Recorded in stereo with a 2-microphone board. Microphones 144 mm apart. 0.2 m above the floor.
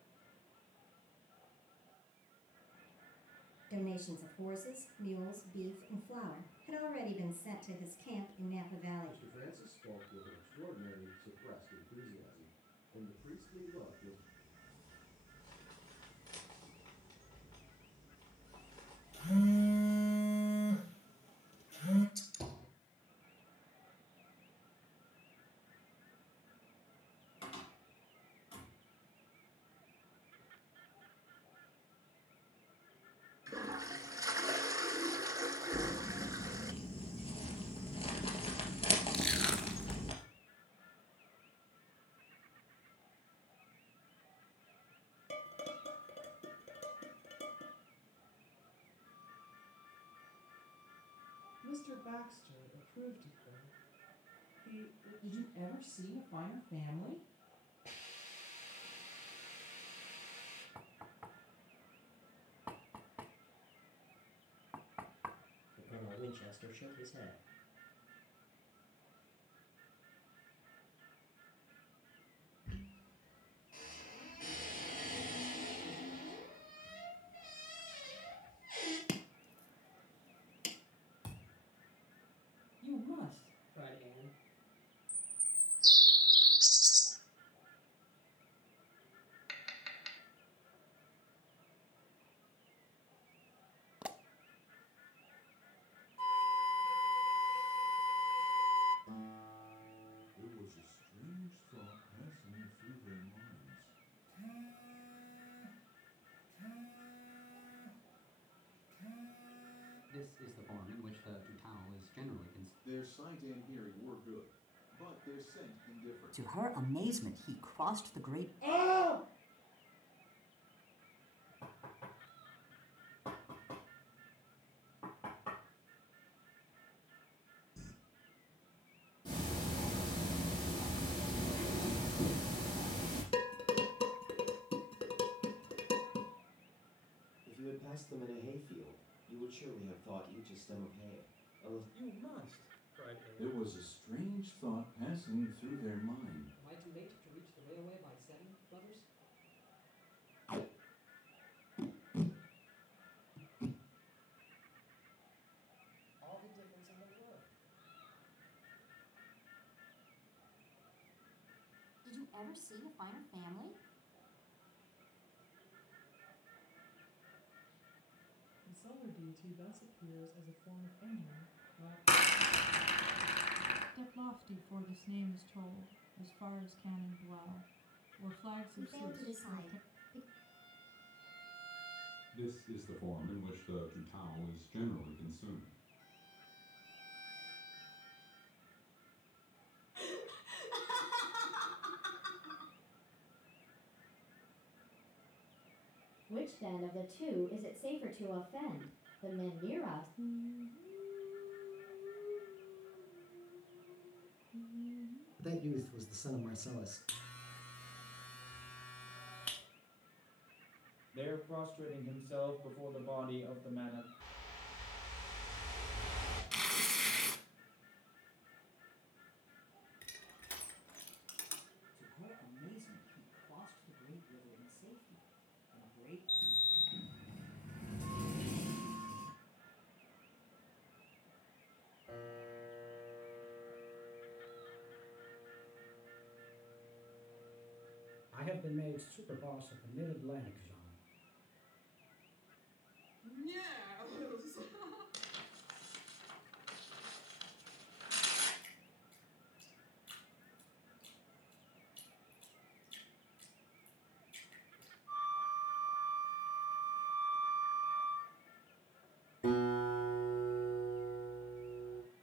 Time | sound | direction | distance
3.7 | a woman speaking | 65° left (ahead or behind) | 3.5 m
9.1 | a man speaking | 60° left (ahead or behind) | 3.5 m
13.2 | crumpling | 30° left (ahead or behind) | 6.5 m
19.1 | a phone buzzing | 55° left (ahead or behind) | 3 m
22.1 | a gunshot | centre (ahead or behind) | 2 m
27.4 | a cupboard door | 40° left (ahead or behind) | 3.5 m
33.5 | a toilet flushing | 25° right (ahead or behind) | 0.6 m
35.7 | crumpling | 40° left (ahead or behind) | 1.7 m
39.1 | crushing | 5° left (ahead or behind) | 1.6 m
45.3 | dishes clattering | 55° left (ahead or behind) | 1.7 m
49.0 | a flute | 60° left (ahead or behind) | 4 m
51.6 | a woman speaking | 60° left (ahead or behind) | 3.5 m
55.2 | a woman speaking | 65° left (ahead or behind) | 3 m
57.9 | a hiss | 60° left (ahead or behind) | 2.5 m
60.8 | knocking | 15° right (ahead or behind) | 0.8 m
65.8 | a man speaking | 60° left (ahead or behind) | 3 m
72.7 | a squeak | 75° left (ahead or behind) | 3.5 m
79.1 | chopping | 65° left (ahead or behind) | 0.8 m
81.2 | a thud | 30° left (ahead or behind) | 2.5 m
82.8 | a man speaking | 50° left (ahead or behind) | 3 m
85.1 | a bird | 30° right (ahead or behind) | 0.5 m
89.5 | tapping | centre (ahead or behind) | 1.3 m
94.0 | a pop | 10° right (ahead or behind) | 0.6 m
96.2 | a flute | 40° left (ahead or behind) | 0.6 m
99.1 | a guitar | 65° left (ahead or behind) | 4.5 m
100.4 | a man speaking | 15° right (ahead or behind) | 5.5 m
104.3 | a phone buzzing | 60° left (ahead or behind) | 3 m
110.1 | a man speaking | 10° right (ahead or behind) | 1.7 m
112.8 | a man speaking | 20° left (ahead or behind) | 6.5 m
116.3 | a man speaking | 25° right (ahead or behind) | 1.0 m
118.6 | a scream | 70° left (ahead or behind) | 3 m
121.6 | knocking | 15° left (ahead or behind) | 5.5 m
127.8 | crumpling | 25° left (ahead or behind) | 1.3 m
129.2 | ticking | 30° left (ahead or behind) | 6 m
133.3 | dishes clattering | 40° left (ahead or behind) | 1.2 m
137.5 | a man speaking | 35° left (ahead or behind) | 5 m
141.9 | a man speaking | 5° left (ahead or behind) | 2.5 m
143.4 | a man speaking | 30° left (ahead or behind) | 5.5 m
146.6 | a man speaking | 75° left (ahead or behind) | 5 m
150.5 | tape being pulled | 15° left (ahead or behind) | 1.1 m
156.2 | a man speaking | 65° left (ahead or behind) | 5.5 m
162.1 | a woman speaking | 30° right (ahead or behind) | 1.2 m
168.7 | a woman speaking | 60° left (ahead or behind) | 3.5 m
172.1 | a rattle | 50° left (ahead or behind) | 1.5 m
173.9 | a woman speaking | 40° right (ahead or behind) | 1.3 m
178.8 | a woman speaking | 20° right (ahead or behind) | 2 m
180.3 | a violin | 25° left (ahead or behind) | 6.5 m
182.3 | a man speaking | 45° left (ahead or behind) | 2.5 m
186.0 | a violin | 25° left (ahead or behind) | 5 m
189.9 | laughter | 20° left (ahead or behind) | 1.4 m
196.3 | a woman speaking | 40° left (ahead or behind) | 5 m
200.2 | singing | 10° left (ahead or behind) | 1.8 m
205.4 | a man speaking | 5° right (ahead or behind) | 2.5 m
207.1 | a buzzer | 10° left (ahead or behind) | 1.1 m
211.1 | a man speaking | 10° left (ahead or behind) | 4.5 m
214.2 | a whoosh | 25° left (ahead or behind) | 7 m
216.5 | tearing paper | centre (ahead or behind) | 0.9 m
220.0 | crushing | 15° left (ahead or behind) | 2 m
221.9 | a man speaking | 60° left (ahead or behind) | 4.5 m
226.3 | a sliding door | 65° left (ahead or behind) | 1.7 m
232.1 | a piano | 5° right (ahead or behind) | 5.5 m
238.3 | a man speaking | 15° right (ahead or behind) | 3 m
243.2 | laughter | 20° right (ahead or behind) | 1.5 m
245.1 | tearing paper | 30° right (ahead or behind) | 1.8 m
248.6 | dripping | 10° right (ahead or behind) | 4.5 m
255.1 | a flute | 20° left (ahead or behind) | 4 m
259.4 | a guitar | 75° left (ahead or behind) | 5 m